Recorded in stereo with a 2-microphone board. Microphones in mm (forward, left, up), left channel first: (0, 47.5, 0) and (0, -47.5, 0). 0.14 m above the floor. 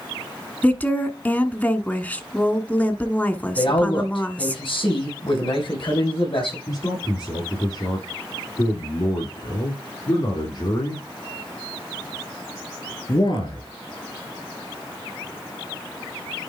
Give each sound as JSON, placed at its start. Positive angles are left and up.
{"t": 0.6, "sound": "a woman speaking", "side_deg": 15, "distance_m": 1.1}
{"t": 3.6, "sound": "a man speaking", "side_deg": 60, "distance_m": 4.0}
{"t": 6.7, "sound": "a man speaking", "side_deg": 40, "distance_m": 5.0}
{"t": 13.1, "sound": "a man speaking", "side_deg": 55, "distance_m": 2.5}